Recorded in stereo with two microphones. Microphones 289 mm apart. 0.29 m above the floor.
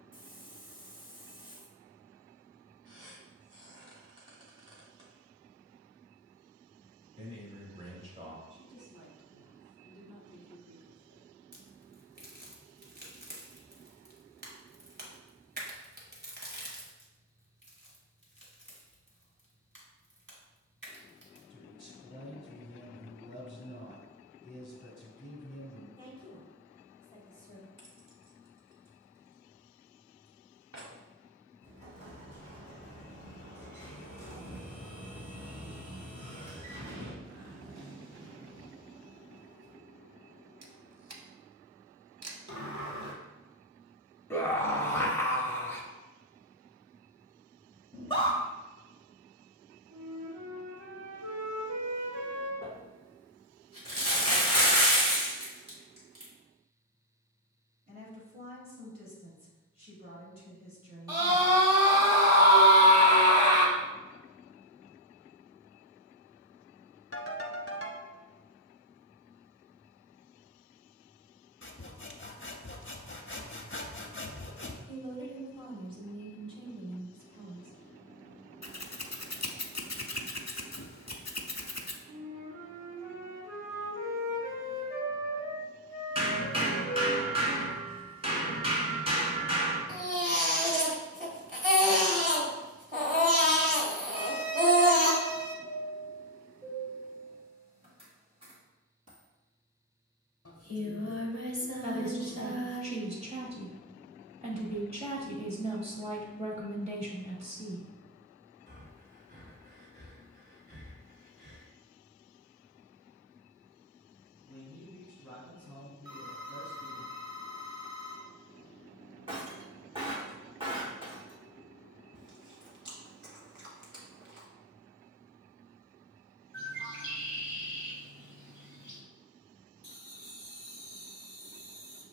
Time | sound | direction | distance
0.1 | a hiss | 30° left (ahead or behind) | 0.7 m
2.9 | a squeak | 15° right (ahead or behind) | 1.6 m
7.2 | a man speaking | 20° right (ahead or behind) | 1.3 m
8.5 | a woman speaking | 15° right (ahead or behind) | 1.5 m
11.5 | a crack | 35° right (ahead or behind) | 1.0 m
17.0 | a crack | 40° right (ahead or behind) | 1.9 m
21.5 | a man speaking | 30° left (ahead or behind) | 1.6 m
26.0 | a woman speaking | 15° left (ahead or behind) | 1.5 m
27.8 | keys jangling | 65° right (ahead or behind) | 1.4 m
31.6 | an explosion | 25° right (ahead or behind) | 2 m
37.2 | a zipper | 70° right (ahead or behind) | 1.7 m
40.6 | a camera shutter | 65° right (ahead or behind) | 0.6 m
42.5 | a sliding door | 80° right | 1.3 m
44.3 | a scream | 10° left (ahead or behind) | 0.9 m
47.9 | a scream | 20° left (ahead or behind) | 1.2 m
49.9 | a flute | 80° right | 1.2 m
52.6 | crumpling | 50° right (ahead or behind) | 2 m
57.9 | a woman speaking | 30° right (ahead or behind) | 1.5 m
61.1 | a scream | 15° right (ahead or behind) | 2 m
67.1 | a ringtone | 50° left (ahead or behind) | 0.7 m
71.6 | sawing | 45° left (ahead or behind) | 0.5 m
74.9 | a woman speaking | 20° right (ahead or behind) | 1.1 m
78.6 | scissors | 65° left (ahead or behind) | 0.5 m
82.1 | a flute | 25° right (ahead or behind) | 2 m
86.2 | hammering | 20° right (ahead or behind) | 1.1 m
89.9 | a baby crying | 30° right (ahead or behind) | 1.4 m
94.1 | a violin | 55° right (ahead or behind) | 0.9 m
95.6 | a chime | 20° right (ahead or behind) | 1.6 m
99.1 | a dropped coin | 55° right (ahead or behind) | 1.8 m
100.5 | singing | 55° left (ahead or behind) | 0.8 m
101.8 | a woman speaking | 25° right (ahead or behind) | 1.2 m
108.7 | breathing | 35° right (ahead or behind) | 1.2 m
114.5 | a man speaking | 5° right (ahead or behind) | 1.9 m
116.0 | a phone ringing | 15° right (ahead or behind) | 2 m
119.3 | breaking glass | 15° right (ahead or behind) | 1.2 m
122.1 | chewing | 50° right (ahead or behind) | 1.3 m
126.5 | a bird | 40° right (ahead or behind) | 1.3 m
129.8 | laughter | 35° right (ahead or behind) | 1.3 m